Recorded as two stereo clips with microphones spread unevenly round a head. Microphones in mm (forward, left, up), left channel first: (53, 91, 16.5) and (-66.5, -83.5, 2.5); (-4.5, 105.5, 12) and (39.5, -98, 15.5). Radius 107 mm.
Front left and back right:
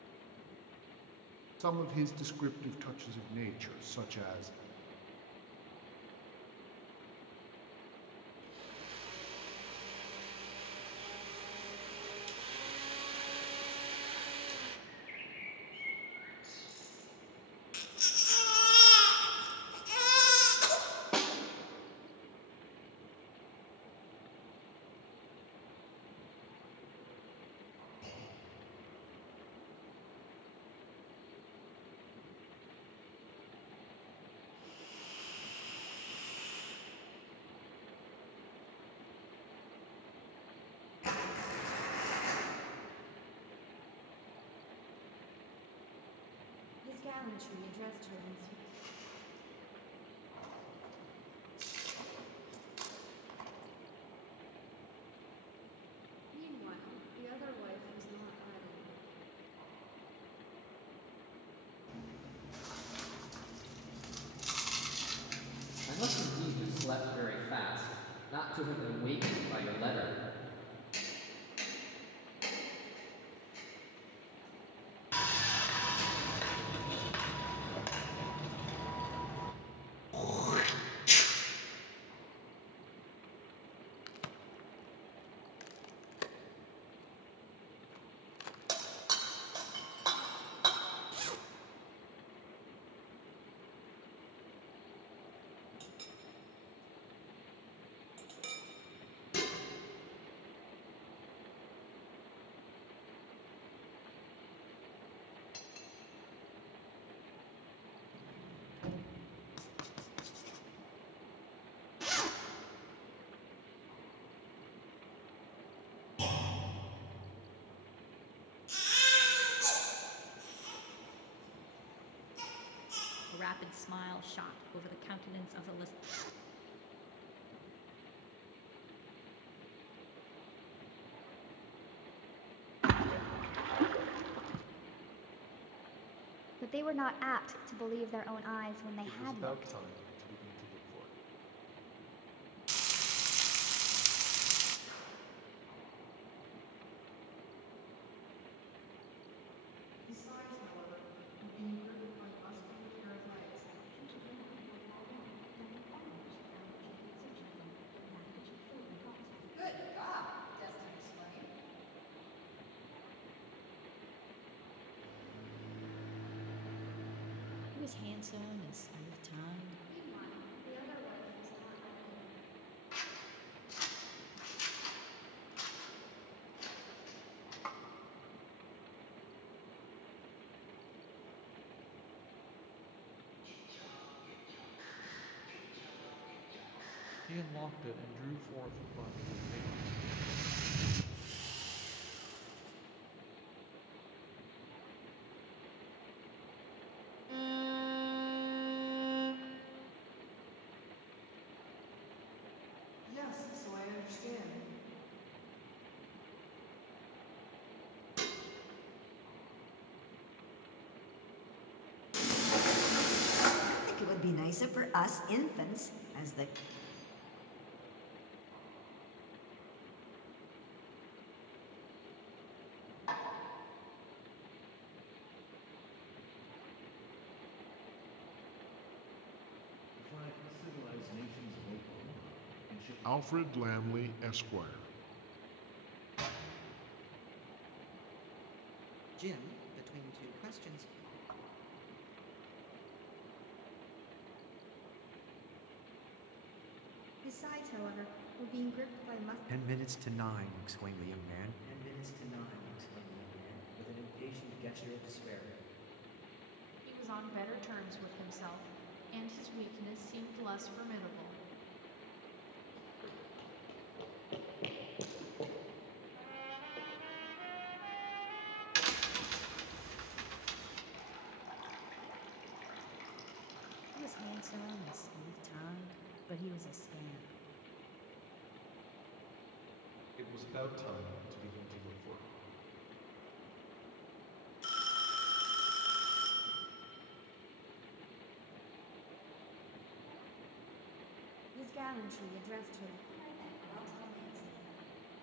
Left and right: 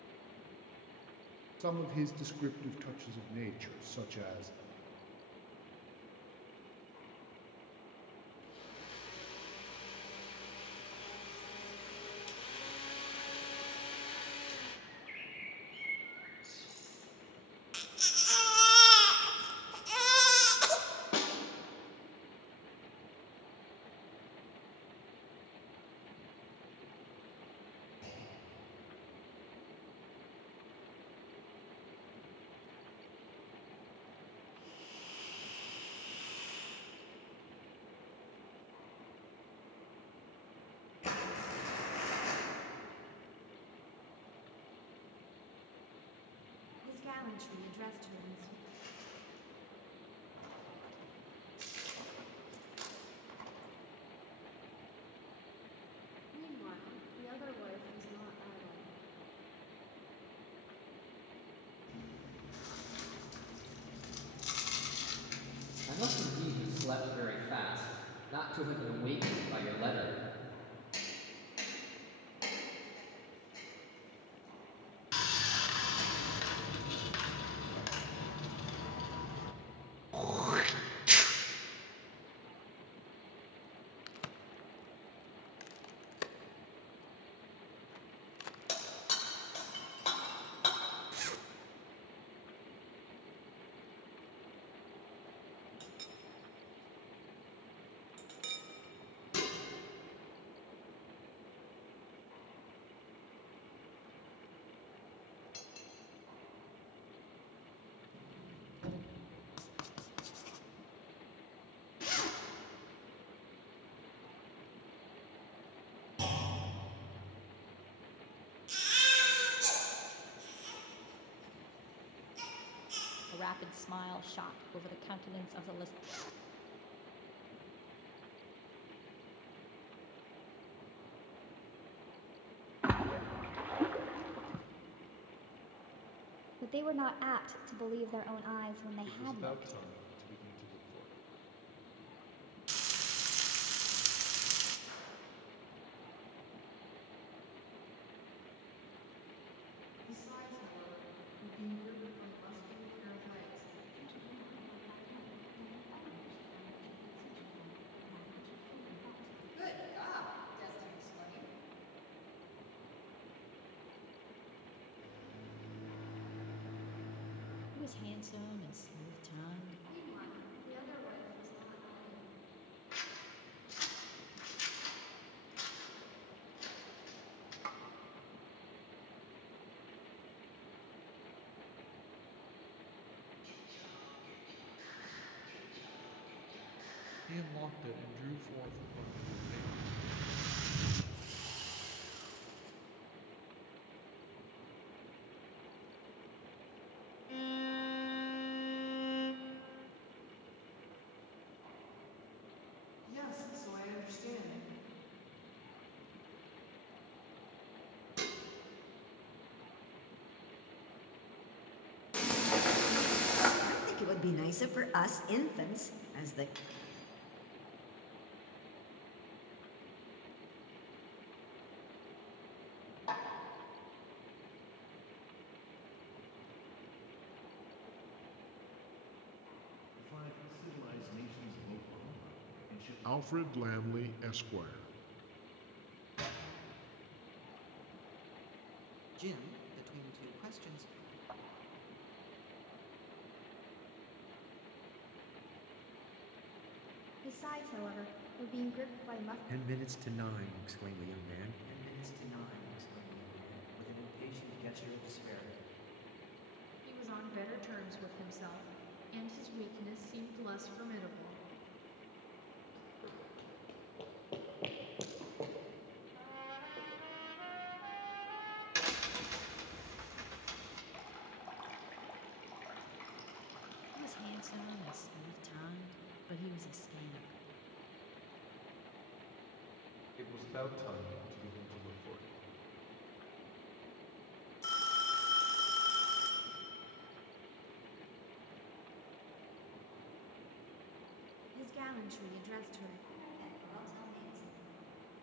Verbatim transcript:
Some of his descriptive touches of nature, such as gallantry addressed her in Meanwhile, the other wife was not idle. I must indeed have slept very fast, not to have been awakened by your letter. A rapid smile shot over the countenance of the listener. But they were not apt to believe their own eyes when they had looked. It was about time to begin to look for it. Besides, however, would be murdered by muscular parathytes. Good God, Destin exclaimed. He was handsome and smooth-tongued. Meanwhile, the other wife was not idle. He unlocked it and drew forth from the paper. Yes, so I understand. I think it would be nicer for us infants, as the Alfred Lamley, Esquire. Jim, between two questions. Besides, however, we're being gripped by muscle. Ten minutes to nine, exclaimed the young man. Ten minutes to nine, exclaimed the young man, with an impatient gesture of despair. He was on better terms with himself, and his weakness seemed less formidable. He was handsome and smooth-tongued, but he was a scamp. It was about time to begin to look for it. His gallantry addressed her.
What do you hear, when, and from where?
1.6 s a man speaking: 130° right, 0.9 m
8.4 s a blender: 170° left, 1.0 m
14.9 s a bird: 15° left, 3.5 m
17.7 s a baby crying: 10° left, 1.3 m
21.1 s a snare drum: 145° left, 1.7 m
28.0 s a clunk: 65° left, 7 m
34.5 s a hiss: 40° left, 9.5 m
41.0 s crumpling: 40° left, 7.5 m
46.8 s a woman speaking: 55° right, 1.9 m
48.7 s crumpling: 55° left, 3.5 m
50.4 s a splash: 120° right, 3 m
56.3 s a woman speaking: straight behind, 3 m
61.9 s chewing: 145° left, 0.8 m
65.9 s a man speaking: 15° right, 2.5 m
69.2 s chopping: 30° left, 8 m
75.1 s sawing: 135° left, 1.1 m
80.1 s throat clearing: 5° left, 1.2 m
84.1 s a crack: 80° left, 0.7 m
88.7 s breaking glass: 165° left, 2.5 m
91.1 s a zipper: 60° right, 0.6 m
95.8 s a clink: 60° right, 1.3 m
99.3 s dishes clattering: 100° left, 2.5 m
105.5 s cutlery clinking: 75° left, 2.5 m
108.1 s a sliding door: 105° right, 0.9 m
109.6 s writing: 90° left, 0.7 m
112.0 s a zipper: 145° left, 1.4 m
116.2 s a clunk: 5° right, 7 m
118.7 s a baby crying: 20° right, 6.5 m
123.3 s a woman speaking: 35° left, 0.7 m
126.0 s a zipper: 170° right, 0.8 m
132.8 s a splash: 160° right, 0.6 m
136.6 s a woman speaking: 25° right, 0.6 m
139.1 s a man speaking: 155° left, 1.2 m
142.7 s frying: 115° right, 0.8 m
144.9 s a gunshot: 90° left, 9.5 m
150.0 s a woman speaking: 65° left, 9 m
153.9 s a woman speaking: 105° left, 6.5 m
159.6 s a woman speaking: 60° left, 5 m
165.0 s a microwave: 90° left, 8.5 m
167.8 s a woman speaking: 170° left, 0.9 m
169.8 s a woman speaking: 90° left, 6.5 m
172.9 s scissors: 70° left, 2 m
177.7 s a snare drum: 30° right, 1.5 m
183.4 s singing: 25° right, 9.5 m
187.3 s a woman speaking: 30° right, 1.3 m
188.7 s an explosion: 80° right, 0.6 m
191.1 s sawing: 60° right, 2.5 m
197.3 s a violin: 165° left, 0.8 m
203.0 s a woman speaking: 85° left, 4 m
208.2 s dishes clattering: 100° right, 1.2 m
212.1 s frying: 20° left, 2.5 m
213.6 s a woman speaking: 70° left, 1.2 m
216.6 s cutlery clinking: 10° left, 3.5 m
223.1 s a snare drum: 35° left, 4.5 m
230.0 s a man speaking: 110° left, 1.9 m
233.0 s a man speaking: 115° right, 0.7 m
236.2 s knocking: 115° right, 2.5 m
239.2 s a man speaking: 80° right, 1.1 m
241.3 s a thud: 150° right, 4 m
247.2 s a woman speaking: 175° right, 1.7 m
249.5 s a man speaking: 130° right, 0.7 m
251.7 s a man speaking: 115° left, 2.5 m
256.9 s a woman speaking: 130° right, 1.7 m
262.8 s running footsteps: 80° left, 3.5 m; by 266.9 s 25° right, 4.5 m
266.1 s a trumpet: 110° right, 1.5 m
268.8 s a crack: 155° right, 1.5 m
270.9 s dripping: 20° left, 2.5 m
273.9 s a woman speaking: 130° left, 1.0 m
280.2 s a man speaking: 175° right, 2.5 m
284.6 s a phone ringing: 25° left, 2.5 m
291.5 s a woman speaking: 45° right, 1.4 m
293.1 s a woman speaking: 20° right, 6 m